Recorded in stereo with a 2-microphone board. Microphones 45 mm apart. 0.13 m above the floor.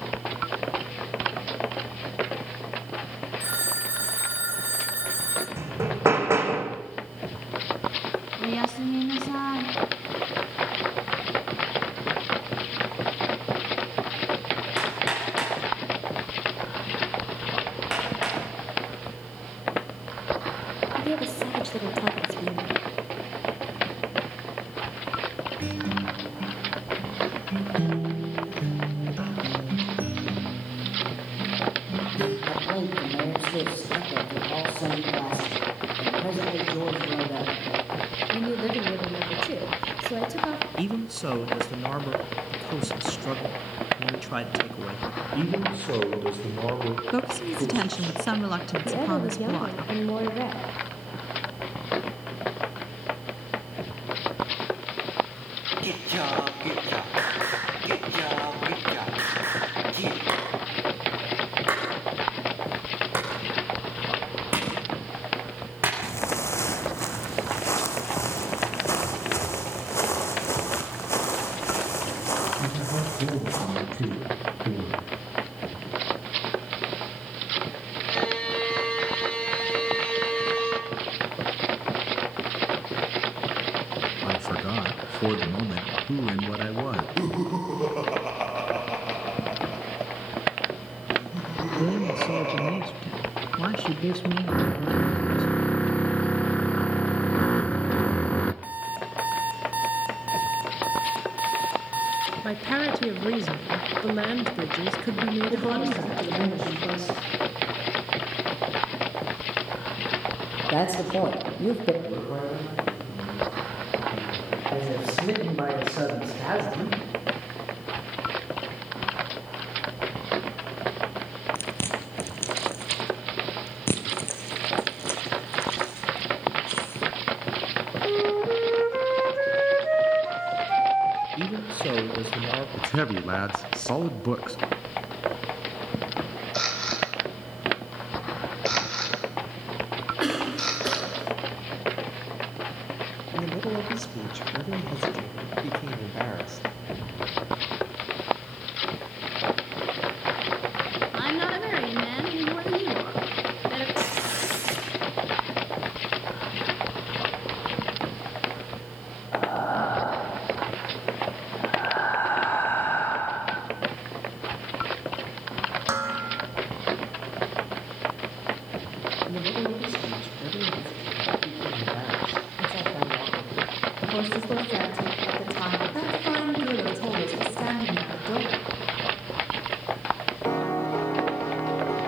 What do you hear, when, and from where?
3.4 s a phone ringing: 50° right (ahead or behind), 2.5 m
5.6 s hammering: 80° right, 3.5 m
8.4 s a woman speaking: 15° left (ahead or behind), 1.7 m
14.8 s hammering: 15° right (ahead or behind), 7.5 m
21.0 s a woman speaking: 10° left (ahead or behind), 3.5 m
25.6 s a guitar: 45° right (ahead or behind), 3.5 m
32.5 s a man speaking: 35° left (ahead or behind), 6 m
38.3 s a woman speaking: centre (ahead or behind), 2.5 m
40.8 s a man speaking: 5° right (ahead or behind), 1.2 m
45.4 s a man speaking: 40° right (ahead or behind), 5.5 m
47.1 s a woman speaking: 5° left (ahead or behind), 1.1 m
48.9 s a woman speaking: 60° left (ahead or behind), 3.5 m
55.8 s singing: 55° right (ahead or behind), 3 m
60.3 s a clap: 55° right (ahead or behind), 7.5 m
66.0 s footsteps: 85° left, 2 m; by 73.6 s 75° left (ahead or behind), 7.5 m
72.6 s a man speaking: 75° right (ahead or behind), 7 m
78.1 s a violin: 25° left (ahead or behind), 2.5 m
84.2 s a man speaking: 15° left (ahead or behind), 1.6 m
87.2 s laughter: 20° right (ahead or behind), 6.5 m
91.8 s a man speaking: 20° left (ahead or behind), 1.2 m
94.5 s a drill: 30° left (ahead or behind), 0.6 m
98.6 s an alarm clock: 40° right (ahead or behind), 3 m
102.4 s a woman speaking: centre (ahead or behind), 1.5 m
105.5 s a woman speaking: 20° left (ahead or behind), 5.5 m
110.7 s a man speaking: 55° left (ahead or behind), 4.5 m
112.0 s a man speaking: 60° left (ahead or behind), 8 m
114.7 s a man speaking: 30° right (ahead or behind), 10 m
121.5 s chewing: 65° left (ahead or behind), 2 m
128.1 s a flute: 10° right (ahead or behind), 2.5 m
131.4 s a man speaking: 30° right (ahead or behind), 1.7 m
132.8 s a man speaking: 20° left (ahead or behind), 1.1 m
136.5 s a camera shutter: 15° left (ahead or behind), 9.5 m
140.2 s a cough: 5° right (ahead or behind), 1.8 m
143.3 s a man speaking: 5° left (ahead or behind), 3.5 m
146.7 s an explosion: 30° left (ahead or behind), 6.5 m
151.1 s a woman speaking: 5° left (ahead or behind), 1.9 m
154.0 s tearing paper: 85° right, 9.5 m
159.3 s breathing: 50° left (ahead or behind), 2.5 m
165.9 s dishes clattering: 75° right (ahead or behind), 3.5 m
169.3 s a man speaking: 25° right (ahead or behind), 5.5 m
174.0 s a woman speaking: 70° left (ahead or behind), 5.5 m
175.9 s a woman speaking: 60° left (ahead or behind), 7 m
180.4 s a piano: 80° left, 4.5 m